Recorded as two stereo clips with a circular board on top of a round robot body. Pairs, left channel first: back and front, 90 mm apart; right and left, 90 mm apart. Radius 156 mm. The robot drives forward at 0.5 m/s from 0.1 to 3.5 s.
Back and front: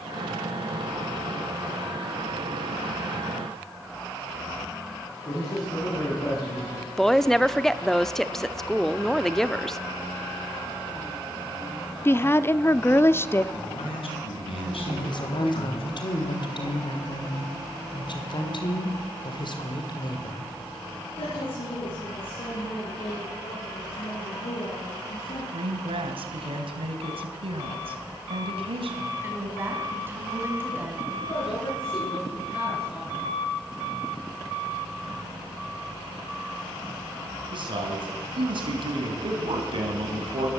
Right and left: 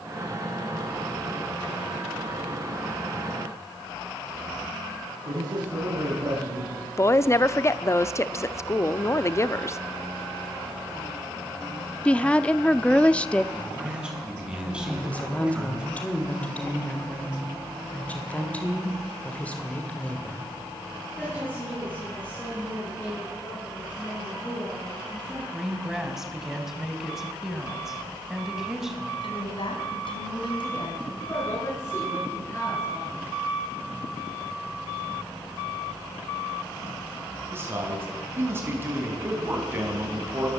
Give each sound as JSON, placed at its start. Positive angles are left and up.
{"t": 5.2, "sound": "a man speaking", "azimuth_deg": 130, "distance_m": 5.5}
{"t": 7.0, "sound": "a woman speaking", "azimuth_deg": -100, "distance_m": 1.0}
{"t": 12.1, "sound": "a woman speaking", "azimuth_deg": -155, "distance_m": 0.8}
{"t": 13.5, "sound": "a man speaking", "azimuth_deg": 170, "distance_m": 6.0}
{"t": 14.8, "sound": "a woman speaking", "azimuth_deg": -165, "distance_m": 2.5}
{"t": 21.2, "sound": "a woman speaking", "azimuth_deg": -160, "distance_m": 8.0}
{"t": 25.5, "sound": "a woman speaking", "azimuth_deg": 5, "distance_m": 3.5}
{"t": 29.2, "sound": "a woman speaking", "azimuth_deg": -65, "distance_m": 4.5}
{"t": 31.3, "sound": "a man speaking", "azimuth_deg": -150, "distance_m": 9.5}
{"t": 37.5, "sound": "a man speaking", "azimuth_deg": 25, "distance_m": 4.0}